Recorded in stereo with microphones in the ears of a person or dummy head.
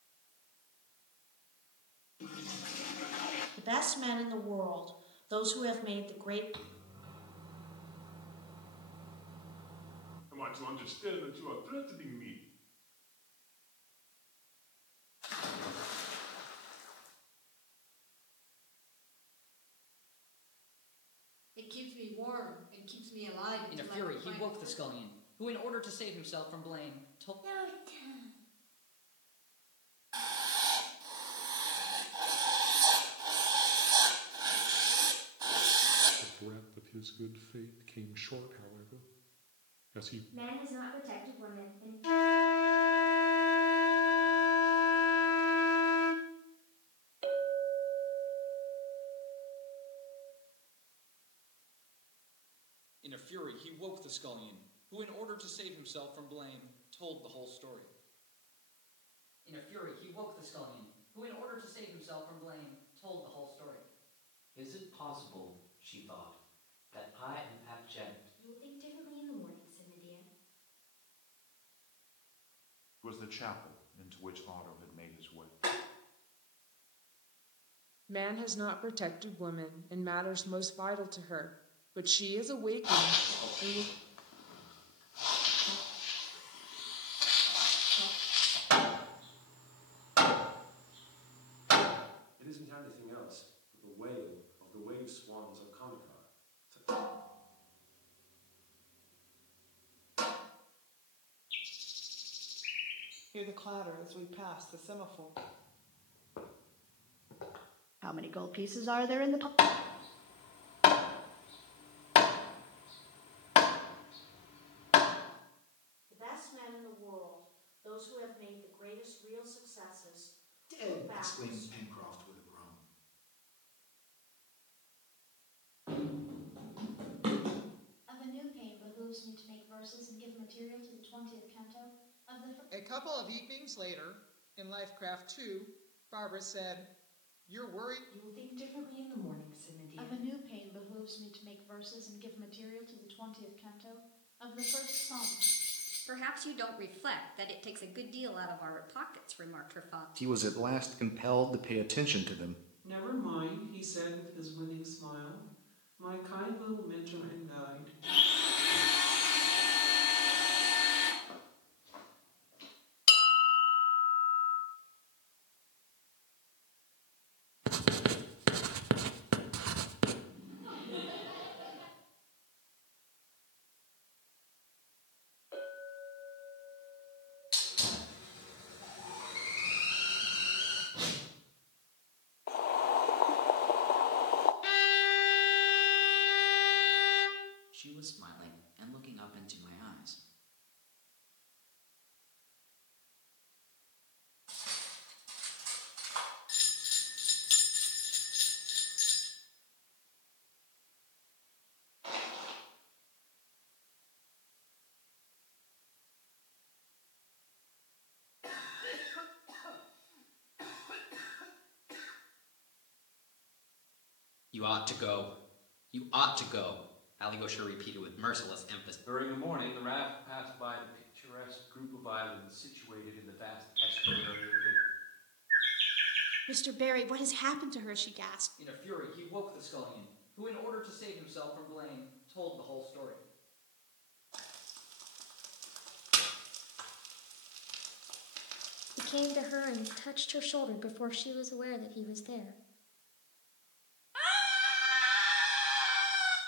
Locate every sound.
2.2 s a toilet flushing: 45° left (ahead or behind), 0.7 m
3.6 s a woman speaking: 30° right (ahead or behind), 1.7 m
6.5 s a microwave: 20° right (ahead or behind), 0.7 m
10.3 s a man speaking: 5° right (ahead or behind), 2.5 m
15.2 s a splash: 65° left (ahead or behind), 1.2 m
21.6 s a woman speaking: 85° right, 2.5 m
23.7 s a man speaking: 40° left (ahead or behind), 1.2 m
27.4 s a child speaking: 65° right (ahead or behind), 1.6 m
30.1 s writing: 15° right (ahead or behind), 1.5 m
36.2 s a man speaking: 45° right (ahead or behind), 0.7 m
40.3 s a woman speaking: 55° right (ahead or behind), 2 m
42.0 s a flute: 65° left (ahead or behind), 0.9 m
47.2 s a clink: 35° right (ahead or behind), 1.6 m
53.0 s a man speaking: 30° right (ahead or behind), 1.3 m
59.5 s a man speaking: 15° right (ahead or behind), 5 m
64.5 s a man speaking: 10° left (ahead or behind), 5 m
68.4 s a woman speaking: 80° left, 4 m
73.0 s a man speaking: 35° left (ahead or behind), 1.4 m
75.6 s boiling: 20° right (ahead or behind), 6.5 m
78.1 s a woman speaking: 20° right (ahead or behind), 0.7 m
82.8 s breathing: 75° left (ahead or behind), 1.6 m
88.7 s hammering: 80° right, 4 m
92.4 s a man speaking: 90° right, 2.5 m
96.9 s a cupboard door: 85° right, 3 m
101.5 s a bird: 45° left (ahead or behind), 2.0 m
103.3 s a woman speaking: 25° right (ahead or behind), 1.1 m
105.4 s footsteps: 35° left (ahead or behind), 2.5 m; by 107.6 s 65° left (ahead or behind), 3.5 m
108.0 s a woman speaking: 10° right (ahead or behind), 0.8 m
109.6 s hammering: 30° left (ahead or behind), 0.9 m
116.1 s a woman speaking: 25° right (ahead or behind), 6.5 m
120.7 s a man speaking: 85° left, 3.5 m
125.9 s running footsteps: 10° right (ahead or behind), 3.5 m; by 127.7 s 35° right (ahead or behind), 3 m
128.1 s a woman speaking: 10° left (ahead or behind), 6 m
132.7 s a woman speaking: 20° right (ahead or behind), 0.9 m
138.1 s a woman speaking: 5° left (ahead or behind), 6 m
140.0 s a woman speaking: 5° left (ahead or behind), 2.5 m
144.6 s a bell: 40° left (ahead or behind), 5.5 m
146.1 s a woman speaking: 60° right (ahead or behind), 0.9 m
150.2 s a man speaking: 40° right (ahead or behind), 0.6 m
152.8 s a woman speaking: 75° right (ahead or behind), 4.5 m
158.0 s a blender: 60° left (ahead or behind), 3 m
161.2 s footsteps: 30° left (ahead or behind), 3 m; by 162.7 s 35° left (ahead or behind), 5 m
163.1 s a bell: 50° left (ahead or behind), 2.5 m
167.7 s writing: 75° right (ahead or behind), 0.7 m
170.2 s laughter: 20° right (ahead or behind), 7 m
175.5 s a clink: 20° left (ahead or behind), 4.5 m
177.5 s a hiss: 30° left (ahead or behind), 6 m
180.9 s a whoosh: 15° right (ahead or behind), 1.9 m
182.5 s boiling: 45° left (ahead or behind), 0.6 m
184.6 s a violin: 55° left (ahead or behind), 0.7 m
187.7 s a man speaking: 80° right, 1.7 m
194.5 s cutlery clinking: 70° right (ahead or behind), 4.5 m
196.5 s a bell: 75° left (ahead or behind), 2 m
202.0 s crushing: 25° right (ahead or behind), 3 m
208.4 s a cough: 20° left (ahead or behind), 1.5 m
214.5 s a man speaking: 80° left, 1.6 m
219.1 s a man speaking: 20° left (ahead or behind), 3 m
223.8 s a bird: 40° right (ahead or behind), 2.0 m
226.5 s a woman speaking: 55° right (ahead or behind), 0.7 m
228.6 s a man speaking: 60° left (ahead or behind), 2 m
234.3 s frying: 70° right (ahead or behind), 1.7 m
239.0 s a woman speaking: 65° left (ahead or behind), 0.9 m
244.2 s a scream: 5° right (ahead or behind), 0.7 m